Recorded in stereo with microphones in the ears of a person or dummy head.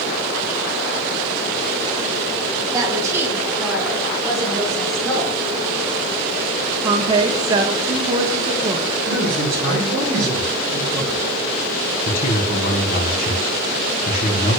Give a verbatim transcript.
That motif, however, was in no sense null. On page seventeen forty-four. That is its very poison. Continued the running lecture.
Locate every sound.
2.7 s a woman speaking: 25° right (ahead or behind), 2.5 m; by 5.3 s 5° left (ahead or behind), 5.5 m
6.8 s a woman speaking: 20° right (ahead or behind), 1.0 m
9.1 s a man speaking: 25° right (ahead or behind), 6 m
12.1 s a man speaking: 45° left (ahead or behind), 1.7 m